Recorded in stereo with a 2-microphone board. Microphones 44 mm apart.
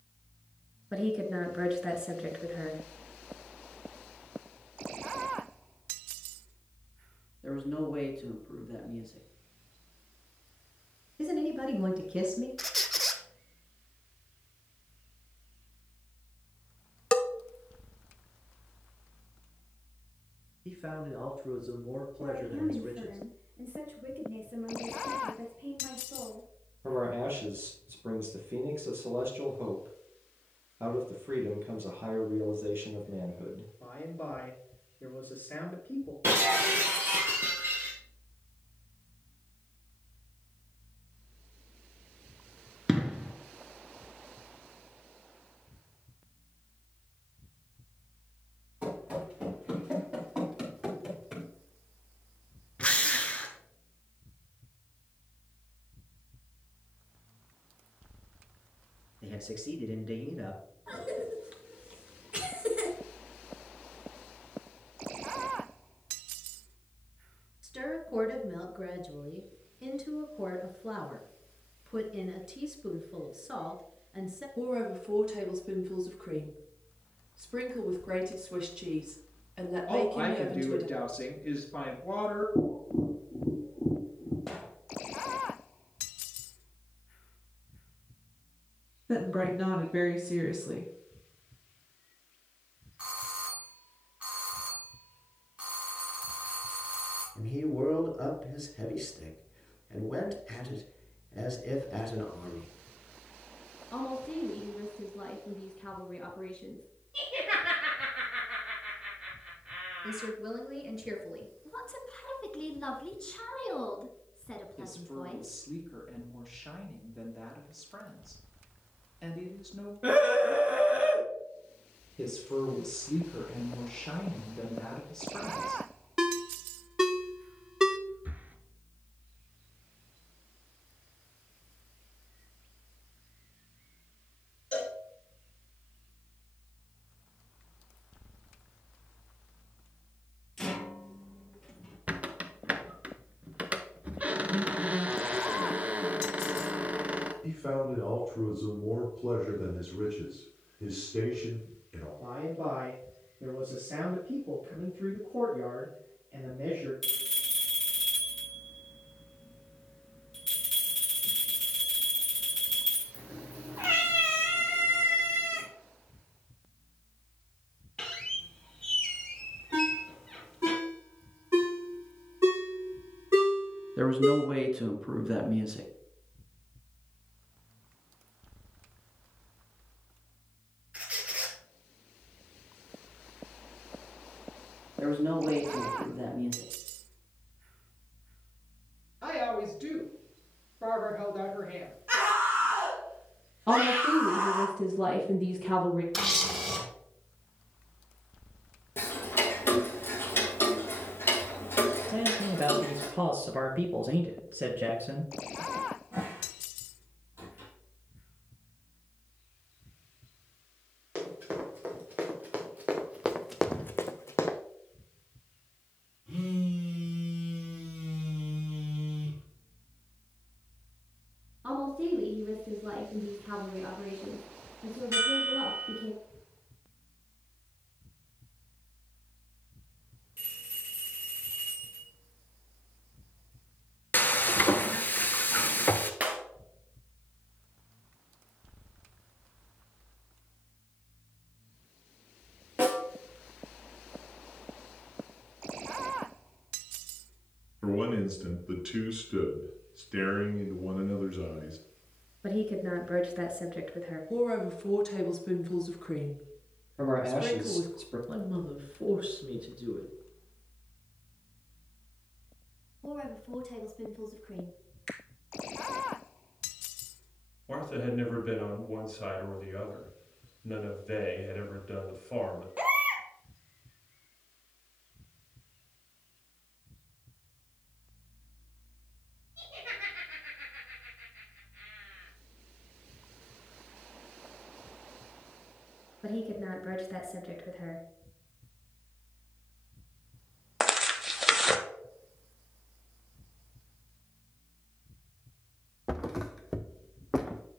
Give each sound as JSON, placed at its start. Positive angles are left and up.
{"t": 0.9, "sound": "a woman speaking", "side_deg": -15, "distance_m": 1.2}
{"t": 7.4, "sound": "a man speaking", "side_deg": 5, "distance_m": 2.0}
{"t": 11.2, "sound": "a woman speaking", "side_deg": -25, "distance_m": 1.4}
{"t": 12.6, "sound": "a squeak", "side_deg": 5, "distance_m": 0.6}
{"t": 17.1, "sound": "a bell", "side_deg": 20, "distance_m": 0.6}
{"t": 20.6, "sound": "a man speaking", "side_deg": -20, "distance_m": 1.5}
{"t": 22.2, "sound": "a woman speaking", "side_deg": -55, "distance_m": 2.0}
{"t": 26.8, "sound": "a man speaking", "side_deg": -60, "distance_m": 2.0}
{"t": 33.8, "sound": "a man speaking", "side_deg": 45, "distance_m": 2.5}
{"t": 36.2, "sound": "breaking glass", "side_deg": -70, "distance_m": 2.5}
{"t": 42.9, "sound": "an explosion", "side_deg": -10, "distance_m": 1.3}
{"t": 48.8, "sound": "running footsteps", "side_deg": -35, "distance_m": 3.5}
{"t": 52.8, "sound": "a drill", "side_deg": 25, "distance_m": 1.0}
{"t": 59.2, "sound": "a man speaking", "side_deg": -20, "distance_m": 1.6}
{"t": 60.9, "sound": "a cough", "side_deg": -30, "distance_m": 1.6}
{"t": 67.6, "sound": "a woman speaking", "side_deg": -15, "distance_m": 1.6}
{"t": 74.6, "sound": "a woman speaking", "side_deg": -20, "distance_m": 2.5}
{"t": 79.9, "sound": "a woman speaking", "side_deg": 25, "distance_m": 1.9}
{"t": 82.5, "sound": "tapping", "side_deg": 55, "distance_m": 1.7}
{"t": 84.5, "sound": "a gunshot", "side_deg": 5, "distance_m": 2.5}
{"t": 89.1, "sound": "a woman speaking", "side_deg": -10, "distance_m": 1.2}
{"t": 93.0, "sound": "a doorbell", "side_deg": -30, "distance_m": 2.0}
{"t": 97.3, "sound": "a man speaking", "side_deg": 5, "distance_m": 2.5}
{"t": 103.9, "sound": "a woman speaking", "side_deg": 20, "distance_m": 1.7}
{"t": 107.1, "sound": "laughter", "side_deg": -25, "distance_m": 3.5}
{"t": 110.0, "sound": "a woman speaking", "side_deg": -10, "distance_m": 1.9}
{"t": 111.7, "sound": "a woman speaking", "side_deg": 15, "distance_m": 1.1}
{"t": 114.8, "sound": "a woman speaking", "side_deg": -5, "distance_m": 2.5}
{"t": 120.0, "sound": "a scream", "side_deg": -30, "distance_m": 1.7}
{"t": 122.2, "sound": "a woman speaking", "side_deg": 10, "distance_m": 2.0}
{"t": 126.2, "sound": "a ringtone", "side_deg": -15, "distance_m": 0.5}
{"t": 128.2, "sound": "breathing", "side_deg": -40, "distance_m": 0.6}
{"t": 134.7, "sound": "a cowbell", "side_deg": 25, "distance_m": 1.9}
{"t": 140.6, "sound": "a rattle", "side_deg": 10, "distance_m": 1.3}
{"t": 142.1, "sound": "a squeak", "side_deg": -35, "distance_m": 0.5}
{"t": 147.4, "sound": "a man speaking", "side_deg": -15, "distance_m": 3.0}
{"t": 152.2, "sound": "a man speaking", "side_deg": -60, "distance_m": 2.5}
{"t": 157.0, "sound": "a bell", "side_deg": 5, "distance_m": 0.8}
{"t": 163.1, "sound": "a cat meowing", "side_deg": -70, "distance_m": 2.5}
{"t": 168.0, "sound": "a squeak", "side_deg": 10, "distance_m": 2.0}
{"t": 169.7, "sound": "a ringtone", "side_deg": -75, "distance_m": 4.0}
{"t": 174.0, "sound": "a man speaking", "side_deg": -15, "distance_m": 1.1}
{"t": 180.9, "sound": "a squeak", "side_deg": -30, "distance_m": 1.6}
{"t": 185.0, "sound": "a man speaking", "side_deg": -60, "distance_m": 3.0}
{"t": 189.2, "sound": "a woman speaking", "side_deg": -15, "distance_m": 2.5}
{"t": 192.1, "sound": "a scream", "side_deg": -55, "distance_m": 2.5}
{"t": 193.7, "sound": "a woman speaking", "side_deg": -20, "distance_m": 1.9}
{"t": 196.1, "sound": "a camera shutter", "side_deg": 0, "distance_m": 3.0}
{"t": 199.0, "sound": "ticking", "side_deg": 55, "distance_m": 1.3}
{"t": 202.1, "sound": "a man speaking", "side_deg": -50, "distance_m": 1.8}
{"t": 205.7, "sound": "a cupboard door", "side_deg": -65, "distance_m": 3.0}
{"t": 211.2, "sound": "running footsteps", "side_deg": -50, "distance_m": 3.5}
{"t": 213.6, "sound": "an explosion", "side_deg": 25, "distance_m": 1.9}
{"t": 216.3, "sound": "a phone buzzing", "side_deg": -25, "distance_m": 2.5}
{"t": 221.6, "sound": "a woman speaking", "side_deg": -35, "distance_m": 1.9}
{"t": 225.1, "sound": "a chime", "side_deg": -85, "distance_m": 4.5}
{"t": 230.4, "sound": "a bell", "side_deg": -45, "distance_m": 3.5}
{"t": 234.1, "sound": "frying", "side_deg": 45, "distance_m": 0.6}
{"t": 236.2, "sound": "breaking glass", "side_deg": -40, "distance_m": 1.3}
{"t": 242.8, "sound": "a snare drum", "side_deg": -50, "distance_m": 2.5}
{"t": 247.8, "sound": "a man speaking", "side_deg": -20, "distance_m": 1.7}
{"t": 252.4, "sound": "a woman speaking", "side_deg": -25, "distance_m": 1.3}
{"t": 254.3, "sound": "a woman speaking", "side_deg": 15, "distance_m": 1.4}
{"t": 257.0, "sound": "a man speaking", "side_deg": -20, "distance_m": 2.5}
{"t": 258.3, "sound": "a man speaking", "side_deg": -30, "distance_m": 1.4}
{"t": 263.0, "sound": "a woman speaking", "side_deg": 10, "distance_m": 2.5}
{"t": 265.1, "sound": "a finger snap", "side_deg": 5, "distance_m": 2.0}
{"t": 267.7, "sound": "a man speaking", "side_deg": 15, "distance_m": 2.5}
{"t": 272.8, "sound": "a baby crying", "side_deg": -35, "distance_m": 1.0}
{"t": 279.6, "sound": "laughter", "side_deg": -65, "distance_m": 4.5}
{"t": 286.2, "sound": "a woman speaking", "side_deg": 0, "distance_m": 1.4}
{"t": 290.8, "sound": "tearing paper", "side_deg": -5, "distance_m": 0.6}
{"t": 296.1, "sound": "a thud", "side_deg": -5, "distance_m": 0.7}